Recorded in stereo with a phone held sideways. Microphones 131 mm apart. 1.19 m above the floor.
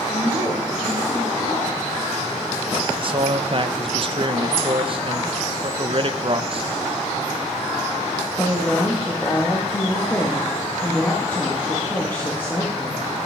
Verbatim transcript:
Soil impact is destroying the quartz and operatic rocks. England took all of the things and the uptake the course excitement.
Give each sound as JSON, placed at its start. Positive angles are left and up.
{"t": 0.1, "sound": "a woman speaking", "side_deg": 40, "distance_m": 6.0}
{"t": 3.0, "sound": "a man speaking", "side_deg": -45, "distance_m": 0.6}
{"t": 8.4, "sound": "a woman speaking", "side_deg": 15, "distance_m": 1.3}